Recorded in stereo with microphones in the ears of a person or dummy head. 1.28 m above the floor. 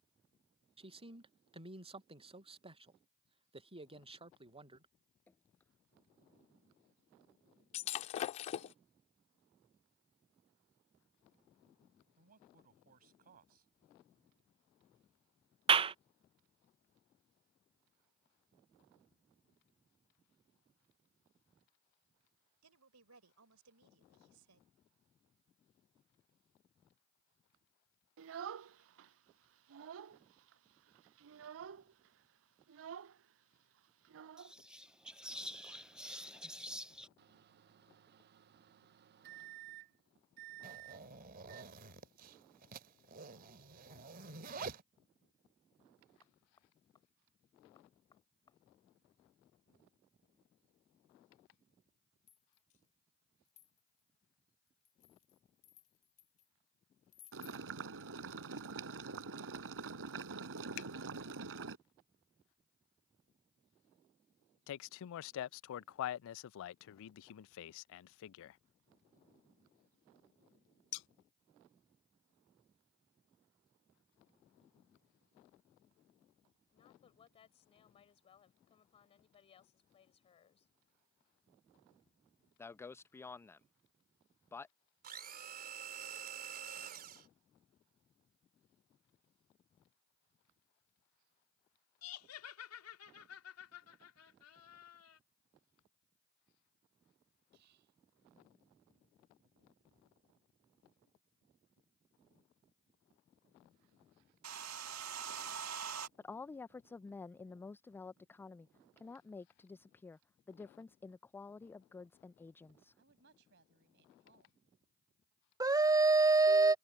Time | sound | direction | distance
0.8 | a man speaking | 30° right (ahead or behind) | ?
5.3 | dripping | 5° left (ahead or behind) | ?
7.7 | breaking glass | 30° left (ahead or behind) | ?
12.2 | a man speaking | 50° right (ahead or behind) | ?
15.7 | a clap | 30° right (ahead or behind) | ?
22.6 | a woman speaking | 85° right | ?
28.2 | a child speaking | 70° right (ahead or behind) | ?
34.4 | whispering | centre (ahead or behind) | ?
37.2 | a microwave | 55° right (ahead or behind) | ?
40.6 | a zipper | 45° right (ahead or behind) | ?
46.2 | knocking | 20° left (ahead or behind) | ?
52.3 | a rattle | 40° left (ahead or behind) | ?
57.3 | boiling | 70° right (ahead or behind) | ?
60.8 | a finger snap | 75° left (ahead or behind) | ?
64.7 | a man speaking | 75° left (ahead or behind) | ?
70.9 | scissors | 70° left (ahead or behind) | ?
76.7 | a woman speaking | 30° left (ahead or behind) | ?
82.6 | a man speaking | 10° left (ahead or behind) | ?
85.0 | a blender | 50° right (ahead or behind) | ?
92.0 | laughter | 90° left | ?
97.5 | whispering | 55° right (ahead or behind) | ?
104.4 | a hair dryer | 85° right | ?
106.2 | a woman speaking | 10° left (ahead or behind) | ?
113.0 | a woman speaking | 60° right (ahead or behind) | ?
115.6 | a scream | 20° right (ahead or behind) | ?